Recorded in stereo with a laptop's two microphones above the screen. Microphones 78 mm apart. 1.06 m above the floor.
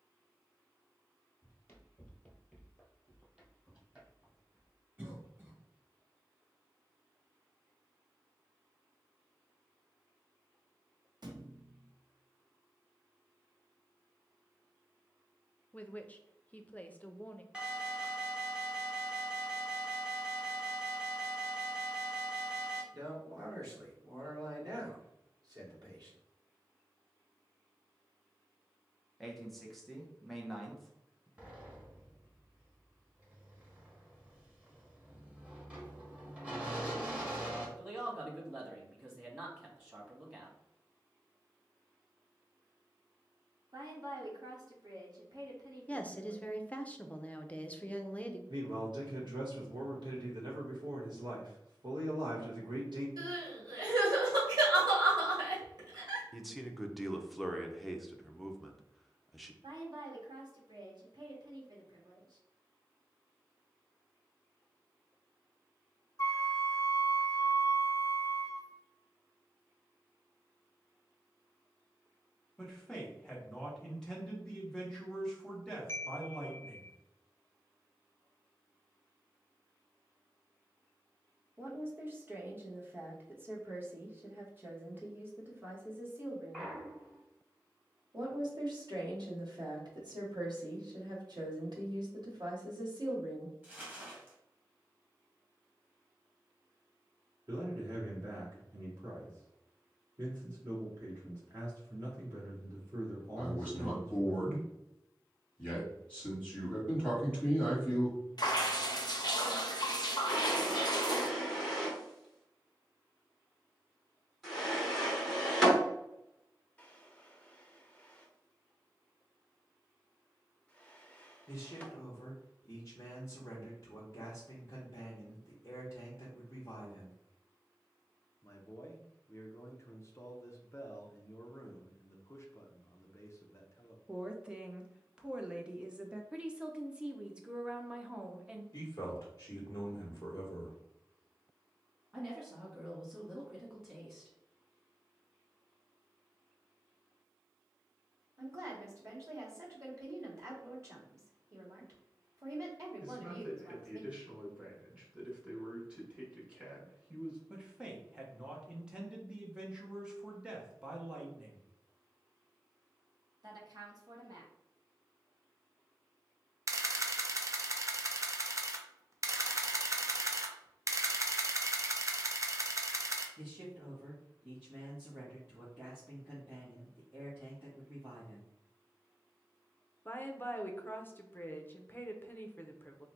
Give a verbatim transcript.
with which he placed a warning. Don't want her sleep. Want her lie down, said the patient. eighteen sixty, May ninth. But they all got a good leathering because they had not kept a sharper lookout. By and by we crossed a bridge and paid a penny for Yes, it is very fashionable nowadays for young ladies. Meanwhile, Dick had dressed with more rapidity than ever before in his life, fully alive to the great danger. Oh, God! He'd seen a good deal of flurry and haste in her movement. As she... By and by we crossed a bridge and paid a penny for the privilege. But fate had not intended the adventurers for death by lightning. What was there strange in the fact that Sir Percy should have chosen to use the device as a seal ring? What was there strange in the fact that Sir Percy should have chosen to use the device as a seal ring? Delighted to have him back at any price, Vincent's noble patrons asked for nothing better than to further all... I was not bored. Yet, since you have been talking to me, I feel... His shift over, each man surrendered to a gasping companion the air tank that would revive him. My boy, we are going to install this bell in your room and the push button on the base of that telephone. Poor thing. Poor Lady Isabel. Pretty silken seaweeds grew around my home, and... He felt she had known him forever. I never saw a girl with so little critical taste. I'm glad Mister Benchley has such a good opinion of the outdoor chums, he remarked. For he meant every one of you. His method had the additional advantage that if they were to take a cab, he was... But fate had not intended the adventurers for death by lightning. That accounts for the map. His shift over, each man surrendered to a gasping companion the air tank that would revive him. By and by we crossed a bridge and paid a penny for the privilege.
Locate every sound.
1.4 s running footsteps: 30° left (ahead or behind), 1.2 m; by 4.8 s 25° right (ahead or behind), 2.5 m
5.0 s a cough: 25° right (ahead or behind), 1.8 m
11.2 s a thud: 65° right (ahead or behind), 0.8 m
15.7 s a woman speaking: 20° left (ahead or behind), 0.5 m
17.5 s an alarm: 10° right (ahead or behind), 1.0 m
22.9 s a man speaking: 50° right (ahead or behind), 2 m
29.2 s a man speaking: centre (ahead or behind), 0.6 m
31.4 s a sliding door: 15° right (ahead or behind), 1.1 m
37.8 s a man speaking: 25° right (ahead or behind), 1.9 m
43.7 s a woman speaking: 55° right (ahead or behind), 1.2 m
45.9 s a woman speaking: 20° left (ahead or behind), 0.5 m
48.5 s a man speaking: 75° right (ahead or behind), 0.9 m
53.2 s crying: 55° right (ahead or behind), 1.8 m
56.3 s a man speaking: centre (ahead or behind), 0.6 m
59.6 s a woman speaking: 60° right (ahead or behind), 1.6 m
66.2 s a flute: 50° left (ahead or behind), 0.6 m
72.6 s a man speaking: 10° left (ahead or behind), 1.0 m
75.9 s a chime: 30° left (ahead or behind), 0.6 m
81.6 s a woman speaking: 25° right (ahead or behind), 0.9 m
86.5 s a clunk: 5° right (ahead or behind), 0.9 m
88.1 s a woman speaking: 60° right (ahead or behind), 1.8 m
93.6 s crumpling: 20° right (ahead or behind), 1.5 m
97.5 s a man speaking: 55° right (ahead or behind), 1.7 m
103.4 s a man speaking: 10° left (ahead or behind), 1.3 m
108.4 s dripping: 60° left (ahead or behind), 0.7 m
110.3 s a drawer: 5° left (ahead or behind), 1.2 m
116.8 s a drawer: 15° left (ahead or behind), 0.6 m
121.5 s a man speaking: 45° left (ahead or behind), 0.8 m
128.4 s a man speaking: 35° left (ahead or behind), 0.5 m
134.1 s a woman speaking: 10° right (ahead or behind), 0.5 m
136.3 s a woman speaking: 10° right (ahead or behind), 0.6 m
138.7 s a man speaking: 40° left (ahead or behind), 1.0 m
142.1 s a woman speaking: 15° right (ahead or behind), 1.7 m
148.4 s a woman speaking: 40° right (ahead or behind), 2 m
153.0 s a man speaking: 15° right (ahead or behind), 1.5 m
157.5 s a man speaking: 10° right (ahead or behind), 0.8 m
163.4 s a woman speaking: 55° right (ahead or behind), 1.1 m
166.7 s a camera shutter: 40° right (ahead or behind), 0.5 m
173.4 s a man speaking: 25° right (ahead or behind), 1.8 m
180.1 s a woman speaking: 25° left (ahead or behind), 0.6 m